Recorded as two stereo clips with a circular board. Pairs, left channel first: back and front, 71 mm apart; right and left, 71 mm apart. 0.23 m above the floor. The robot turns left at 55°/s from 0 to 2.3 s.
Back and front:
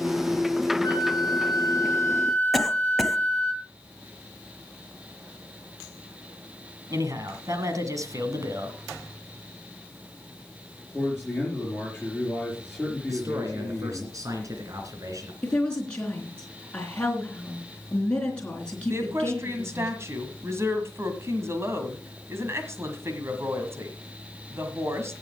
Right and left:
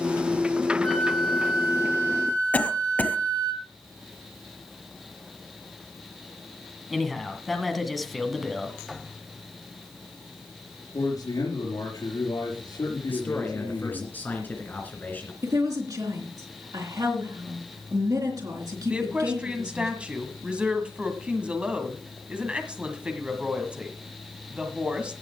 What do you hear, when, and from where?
0.8 s a flute: 170° right, 2.5 m; by 3.5 s 110° left, 2.5 m
2.5 s a cough: 90° right, 1.0 m
6.9 s a man speaking: straight ahead, 1.8 m
10.9 s a man speaking: 85° right, 4 m
13.1 s a man speaking: 25° right, 2.5 m
15.4 s a woman speaking: 110° left, 3.5 m
18.9 s a woman speaking: 25° left, 1.8 m